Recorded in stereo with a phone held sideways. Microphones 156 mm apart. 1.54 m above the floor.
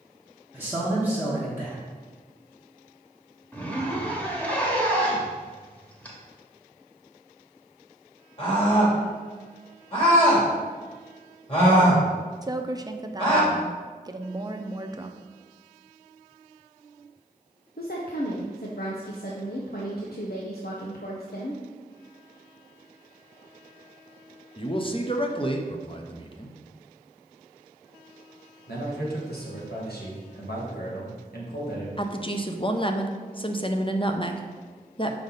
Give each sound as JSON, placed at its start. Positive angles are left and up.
{"t": 0.5, "sound": "a man speaking", "side_deg": 15, "distance_m": 1.5}
{"t": 3.5, "sound": "a zipper", "side_deg": 10, "distance_m": 1.3}
{"t": 8.4, "sound": "a scream", "side_deg": 40, "distance_m": 3.0}
{"t": 12.4, "sound": "a woman speaking", "side_deg": -25, "distance_m": 0.6}
{"t": 17.8, "sound": "a woman speaking", "side_deg": 75, "distance_m": 0.8}
{"t": 24.6, "sound": "a man speaking", "side_deg": 35, "distance_m": 0.7}
{"t": 28.7, "sound": "a man speaking", "side_deg": 90, "distance_m": 2.0}
{"t": 32.0, "sound": "a woman speaking", "side_deg": 35, "distance_m": 0.6}